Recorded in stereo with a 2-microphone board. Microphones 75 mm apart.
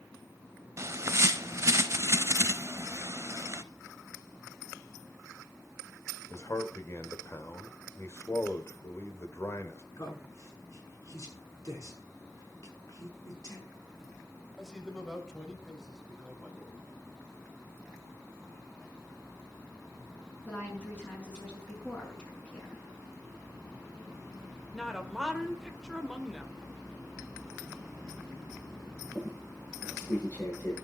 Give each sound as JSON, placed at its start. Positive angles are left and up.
{"t": 0.8, "sound": "a bird", "side_deg": -40, "distance_m": 0.7}
{"t": 6.3, "sound": "a man speaking", "side_deg": 35, "distance_m": 1.7}
{"t": 10.0, "sound": "a man speaking", "side_deg": 40, "distance_m": 6.0}
{"t": 14.6, "sound": "a man speaking", "side_deg": 5, "distance_m": 3.0}
{"t": 20.4, "sound": "a woman speaking", "side_deg": 15, "distance_m": 6.5}
{"t": 24.7, "sound": "a woman speaking", "side_deg": -5, "distance_m": 1.9}
{"t": 29.1, "sound": "a squeak", "side_deg": 25, "distance_m": 7.0}